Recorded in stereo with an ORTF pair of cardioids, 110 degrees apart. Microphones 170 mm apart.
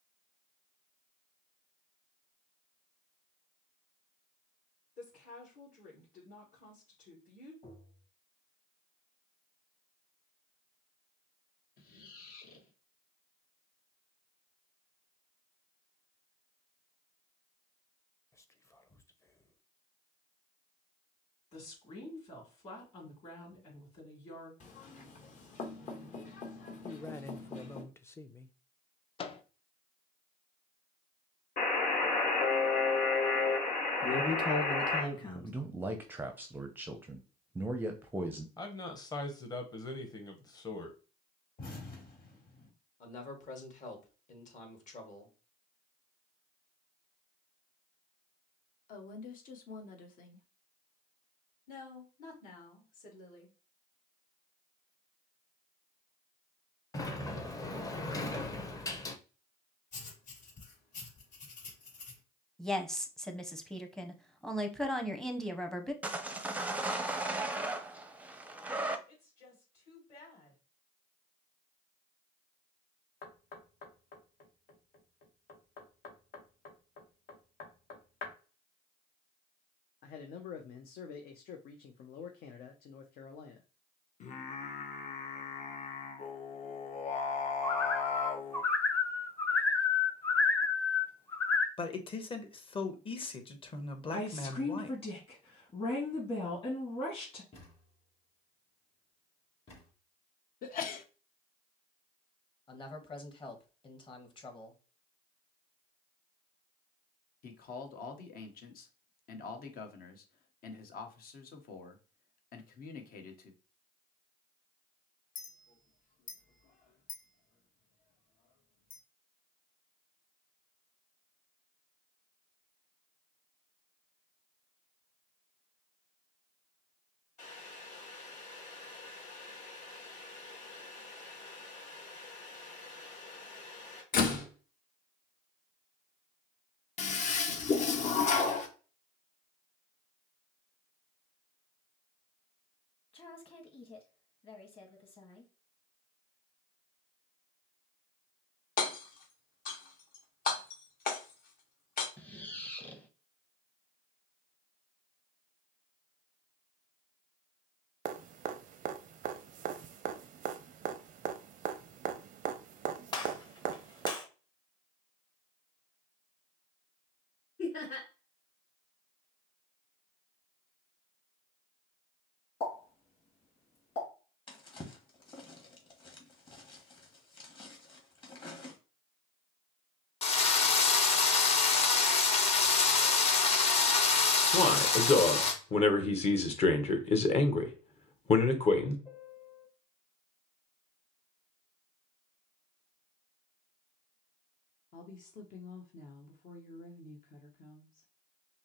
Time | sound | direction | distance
5.0 | a woman speaking | 55° left | 2 m
7.6 | tapping | 45° left | 2.5 m
11.8 | a squeak | 60° left | 1.1 m
18.3 | whispering | 15° left | 0.7 m
21.5 | a woman speaking | 40° left | 3 m
24.6 | knocking | 45° left | 1.2 m
26.8 | a man speaking | 15° left | 0.6 m
29.2 | a microwave | 35° left | 0.5 m
31.6 | a buzzer | 50° left | 2.5 m
34.0 | a man speaking | 25° left | 1.5 m
35.4 | a man speaking | 10° right | 0.6 m
38.6 | a man speaking | 25° left | 1.0 m
41.6 | an explosion | 55° left | 3 m
43.0 | a man speaking | 50° left | 1.7 m
48.9 | a woman speaking | 55° left | 1.0 m
51.7 | a woman speaking | 55° left | 1.8 m
56.9 | a sliding door | 20° left | 0.8 m
59.9 | writing | 45° left | 3 m
62.6 | a woman speaking | 5° left | 0.8 m
66.0 | sawing | 10° right | 0.6 m
69.1 | a woman speaking | 50° left | 3 m
73.2 | knocking | 65° left | 1.2 m
80.0 | a man speaking | 65° left | 0.6 m
84.2 | singing | 45° left | 0.8 m
87.6 | a bird | 10° left | 0.9 m
91.8 | a man speaking | 30° left | 1.0 m
94.1 | a woman speaking | 35° left | 2.0 m
97.5 | a thud | 40° left | 3 m
100.6 | a sneeze | 60° left | 0.9 m
102.7 | a man speaking | 30° left | 1.2 m
107.4 | a man speaking | 60° left | 1.1 m
115.3 | a clink | 55° left | 1.0 m
127.4 | boiling | 45° left | 2.5 m
134.1 | a door slam | 55° left | 1.3 m
137.0 | a toilet flushing | 45° left | 0.8 m
143.1 | a woman speaking | 35° left | 1.7 m
148.8 | hammering | 55° left | 1.5 m
152.2 | a squeak | 10° left | 0.8 m
158.1 | dripping | 50° right | 0.5 m
163.1 | a gunshot | 25° left | 0.9 m
167.6 | laughter | 50° left | 1.2 m
172.6 | a pop | 35° left | 2.5 m
174.5 | a drawer | 30° left | 1.4 m
180.2 | a drill | 35° left | 1.0 m
184.5 | a man speaking | 40° left | 1.0 m
189.1 | a piano | 35° left | 1.2 m
194.9 | a woman speaking | 50° left | 0.9 m